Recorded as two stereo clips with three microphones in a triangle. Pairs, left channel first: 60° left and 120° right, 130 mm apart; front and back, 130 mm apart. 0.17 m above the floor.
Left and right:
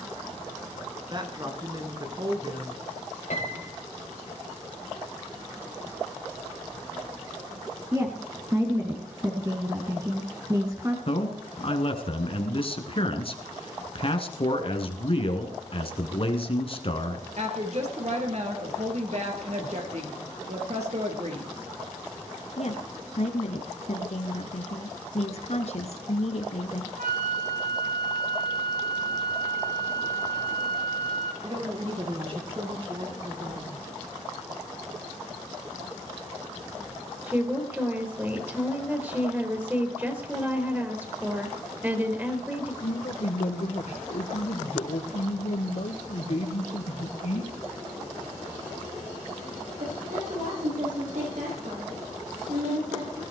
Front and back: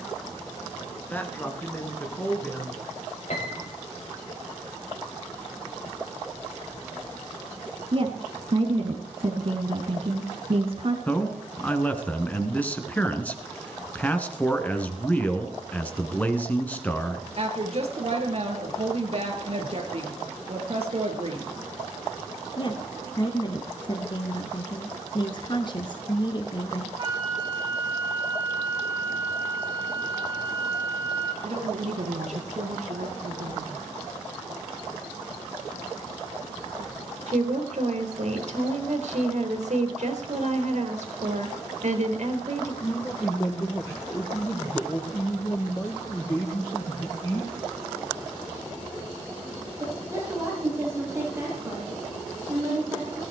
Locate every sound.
1.1 s a man speaking: 70° right, 3 m
3.3 s a piano: 35° left, 4.5 m
7.9 s a woman speaking: 175° right, 1.7 m
11.1 s a man speaking: 75° left, 2.5 m
17.4 s a woman speaking: 145° right, 4 m
22.6 s a woman speaking: 45° left, 2 m
27.0 s a flute: 125° right, 6 m
31.4 s a woman speaking: 165° right, 4.5 m
37.3 s a woman speaking: 165° left, 3.5 m
42.8 s a man speaking: 60° left, 5.5 m
49.8 s a woman speaking: 110° right, 6.5 m